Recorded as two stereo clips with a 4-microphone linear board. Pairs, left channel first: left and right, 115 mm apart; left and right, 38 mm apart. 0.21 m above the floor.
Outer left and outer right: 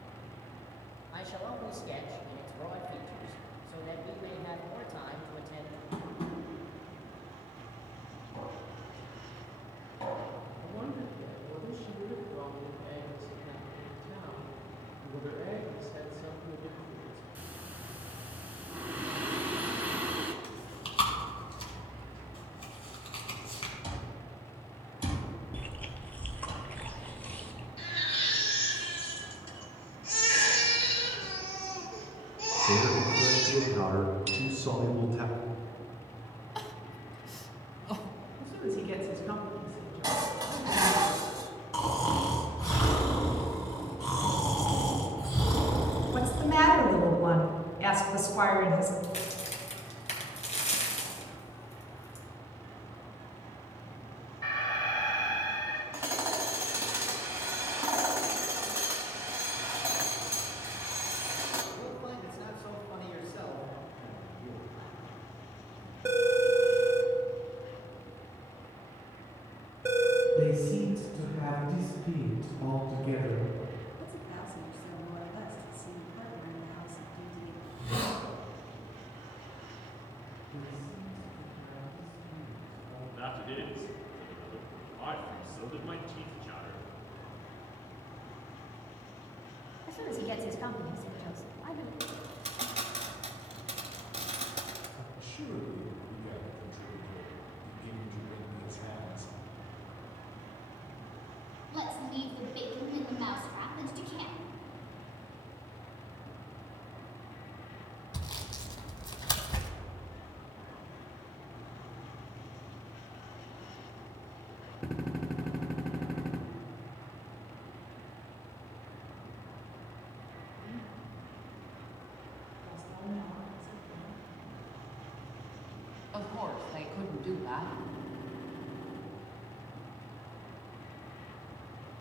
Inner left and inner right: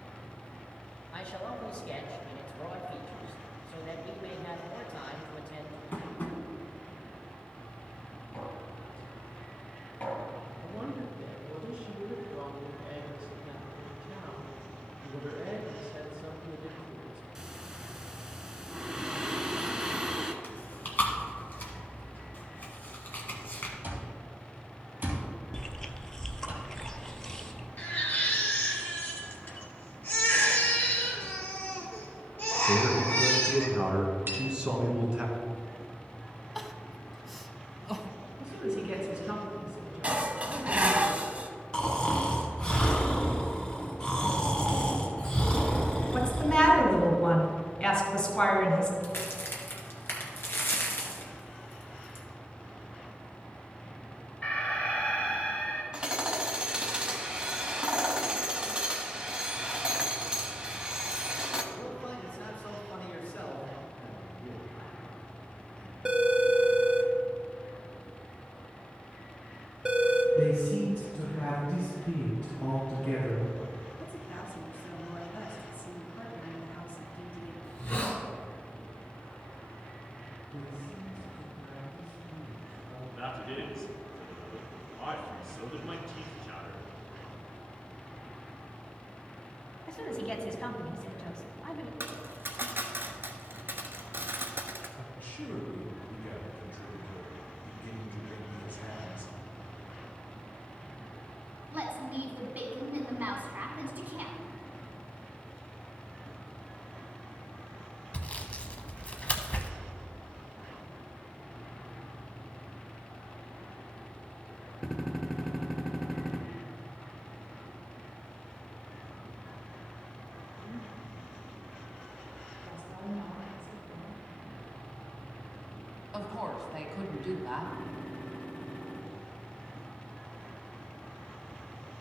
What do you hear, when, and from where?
1.1 s a man speaking: 35° left (ahead or behind), 1.1 m
5.9 s tapping: 55° left (ahead or behind), 1.3 m
8.3 s a clink: 40° left (ahead or behind), 3 m
10.6 s a woman speaking: 25° right (ahead or behind), 2.5 m
17.4 s breathing: 15° right (ahead or behind), 0.9 m
20.4 s chewing: 50° left (ahead or behind), 1.6 m
23.8 s an alarm clock: 45° right (ahead or behind), 2.5 m
25.5 s chewing: 15° left (ahead or behind), 0.7 m
27.8 s a baby crying: 50° left (ahead or behind), 2 m
32.7 s a man speaking: 20° right (ahead or behind), 2 m
34.3 s a bell: 70° right (ahead or behind), 1.8 m
36.5 s crying: centre (ahead or behind), 0.6 m
38.4 s a woman speaking: 15° right (ahead or behind), 3 m
40.0 s dishes clattering: 30° right (ahead or behind), 0.7 m
41.7 s snoring: 30° left (ahead or behind), 1.8 m
46.1 s a woman speaking: 25° left (ahead or behind), 2.0 m
49.0 s a crack: 70° left (ahead or behind), 2.0 m
54.4 s an alarm: 35° left (ahead or behind), 1.6 m
55.9 s hammering: 20° right (ahead or behind), 1.0 m
61.7 s a man speaking: 45° left (ahead or behind), 2.5 m
66.0 s a phone ringing: 20° right (ahead or behind), 0.6 m
70.3 s a man speaking: 35° left (ahead or behind), 3 m
74.0 s a woman speaking: 45° left (ahead or behind), 2 m
77.6 s a hiss: 50° left (ahead or behind), 3 m
80.5 s a man speaking: 30° left (ahead or behind), 3.5 m
83.2 s a man speaking: 10° left (ahead or behind), 2.5 m
89.9 s a woman speaking: 25° left (ahead or behind), 1.1 m
92.0 s a dropped coin: 65° right (ahead or behind), 1.0 m
95.0 s a man speaking: 50° left (ahead or behind), 2.5 m
101.7 s a woman speaking: 45° right (ahead or behind), 1.6 m
108.1 s sawing: 35° left (ahead or behind), 0.8 m
114.8 s a gunshot: centre (ahead or behind), 0.8 m
120.6 s breathing: 35° left (ahead or behind), 1.6 m
122.6 s a woman speaking: 50° right (ahead or behind), 2.0 m
126.1 s a woman speaking: 10° right (ahead or behind), 1.0 m
127.7 s a gunshot: 45° left (ahead or behind), 2 m